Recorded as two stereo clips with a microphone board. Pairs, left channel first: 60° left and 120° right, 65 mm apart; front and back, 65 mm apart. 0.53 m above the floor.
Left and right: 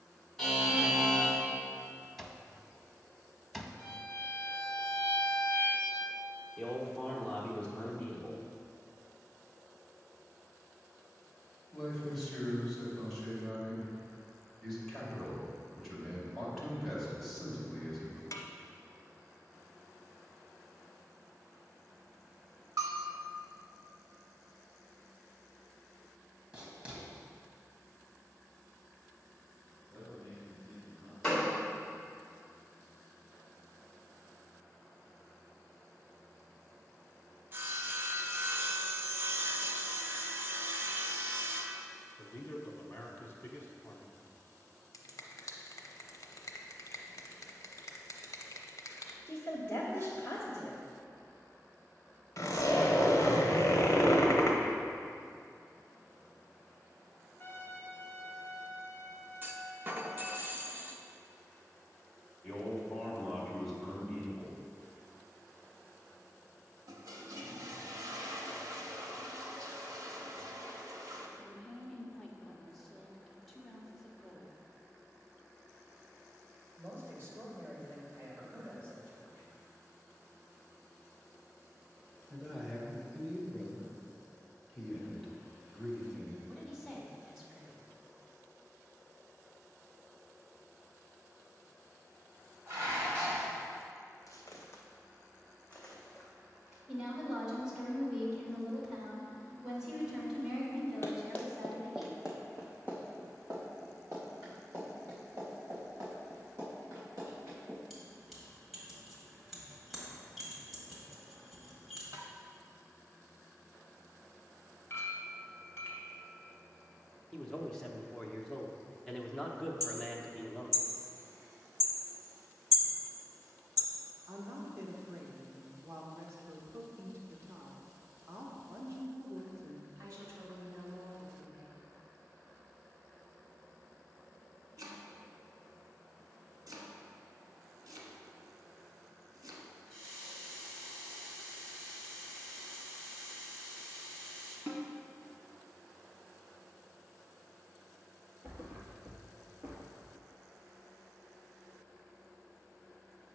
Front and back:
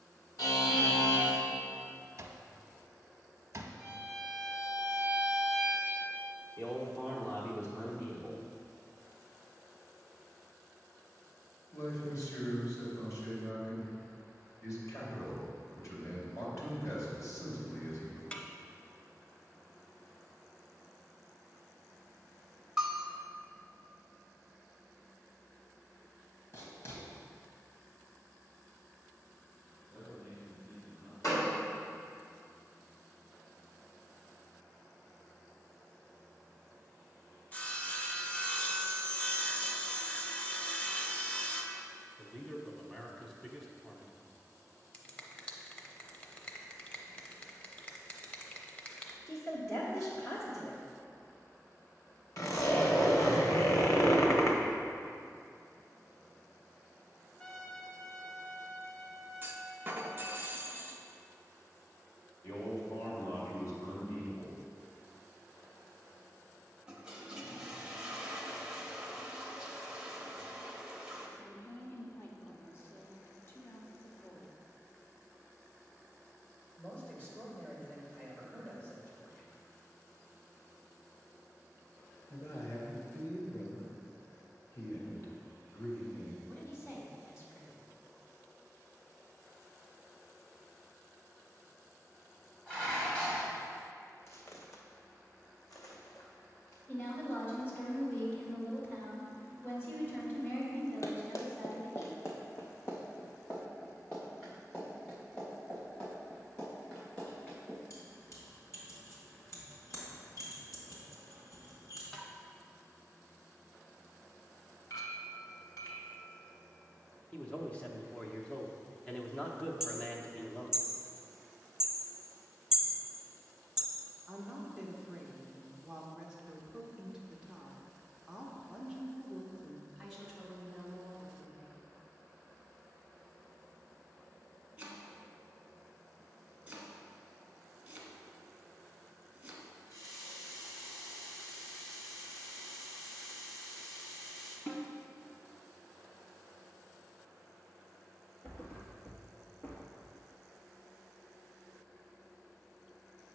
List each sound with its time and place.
0.4 s a buzzer: 25° right, 2 m
2.2 s an alarm clock: 150° left, 0.7 m
3.8 s a violin: 110° left, 1.2 m
6.6 s a man speaking: 5° right, 1.5 m
11.7 s a man speaking: 30° right, 2.5 m
18.3 s a snare drum: 65° left, 0.7 m
22.8 s a bell: 100° right, 0.9 m
26.5 s writing: 45° right, 1.6 m
29.9 s a man speaking: 85° right, 2.5 m
31.2 s a gunshot: 20° right, 2 m
37.5 s sawing: 65° right, 0.5 m
42.2 s a man speaking: 70° left, 1.0 m
44.9 s a finger snap: 60° left, 0.7 m
49.3 s a woman speaking: 5° left, 1.6 m
52.4 s a zipper: 30° left, 0.9 m
57.4 s a trumpet: 60° left, 1.5 m
59.4 s a clunk: 150° right, 0.6 m
62.4 s a man speaking: 25° right, 2 m
66.9 s a toilet flushing: 105° right, 0.9 m
71.4 s a woman speaking: 30° right, 1.0 m
76.8 s a man speaking: 75° right, 2 m
82.3 s a man speaking: 30° right, 1.4 m
86.5 s a man speaking: 40° right, 2 m
92.7 s dishes clattering: 75° right, 2 m
94.3 s footsteps: 35° left, 1.4 m; by 96.8 s 40° right, 1.6 m
96.9 s a woman speaking: 45° right, 2 m
101.0 s running footsteps: 20° left, 0.9 m; by 107.8 s 70° right, 6 m
107.9 s keys jangling: 30° right, 1.9 m
112.1 s tapping: 85° right, 0.9 m
114.9 s a clink: 15° left, 0.9 m
117.3 s a man speaking: 5° right, 0.7 m
119.8 s hammering: 100° right, 0.7 m
124.3 s a woman speaking: 105° right, 1.1 m
130.0 s a woman speaking: 85° right, 2 m
134.8 s chopping: 110° right, 1.2 m
139.9 s a running tap: 20° right, 2.0 m
144.7 s a snare drum: 55° right, 1.5 m
148.4 s a thud: 65° right, 1.4 m